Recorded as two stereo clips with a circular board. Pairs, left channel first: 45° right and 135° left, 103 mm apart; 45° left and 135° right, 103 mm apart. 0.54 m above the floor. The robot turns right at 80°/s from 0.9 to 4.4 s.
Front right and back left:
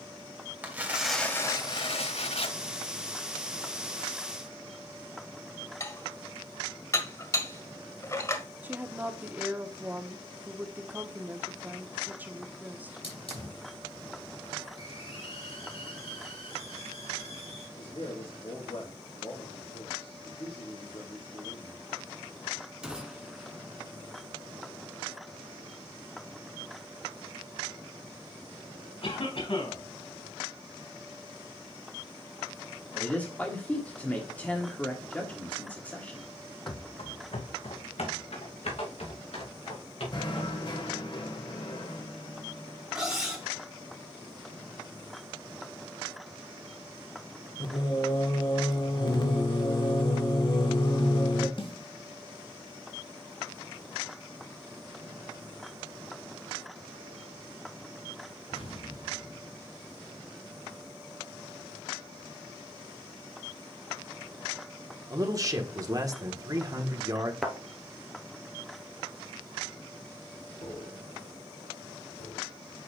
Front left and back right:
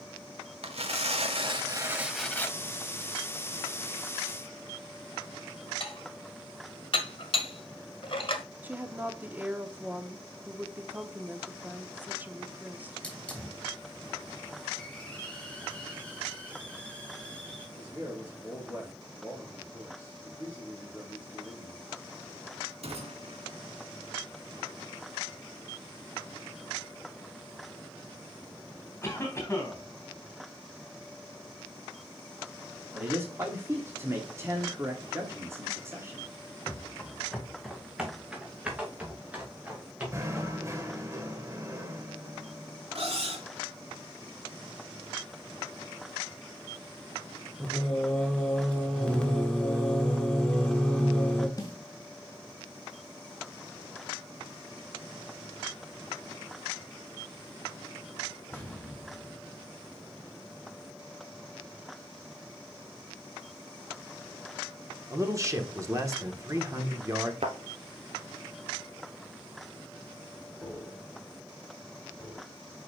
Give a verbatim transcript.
She had not the air of one who would be complimented by such a request. Yeah, it was all black. All It is quite a feat to make ten correct judgments in succession. A little ship was less than three hundred yards.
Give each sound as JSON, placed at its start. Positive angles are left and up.
{"t": 0.6, "sound": "tearing paper", "azimuth_deg": -150, "distance_m": 1.3}
{"t": 5.8, "sound": "dishes clattering", "azimuth_deg": 15, "distance_m": 1.3}
{"t": 8.6, "sound": "a woman speaking", "azimuth_deg": -175, "distance_m": 0.8}
{"t": 13.0, "sound": "a hiss", "azimuth_deg": -35, "distance_m": 3.5}
{"t": 17.8, "sound": "a man speaking", "azimuth_deg": -70, "distance_m": 5.0}
{"t": 22.8, "sound": "a gunshot", "azimuth_deg": -140, "distance_m": 1.5}
{"t": 29.0, "sound": "a cough", "azimuth_deg": -20, "distance_m": 3.5}
{"t": 32.9, "sound": "a man speaking", "azimuth_deg": -105, "distance_m": 1.5}
{"t": 36.7, "sound": "running footsteps", "azimuth_deg": -20, "distance_m": 0.9}
{"t": 40.1, "sound": "knocking", "azimuth_deg": -75, "distance_m": 1.5}
{"t": 43.0, "sound": "cutlery clinking", "azimuth_deg": -140, "distance_m": 3.5}
{"t": 47.6, "sound": "singing", "azimuth_deg": -30, "distance_m": 1.3}
{"t": 51.6, "sound": "a snare drum", "azimuth_deg": -10, "distance_m": 2.5}
{"t": 58.5, "sound": "an explosion", "azimuth_deg": -30, "distance_m": 4.5}
{"t": 65.1, "sound": "a man speaking", "azimuth_deg": 175, "distance_m": 1.3}
{"t": 67.4, "sound": "a thud", "azimuth_deg": -135, "distance_m": 1.4}
{"t": 70.6, "sound": "tapping", "azimuth_deg": -40, "distance_m": 4.5}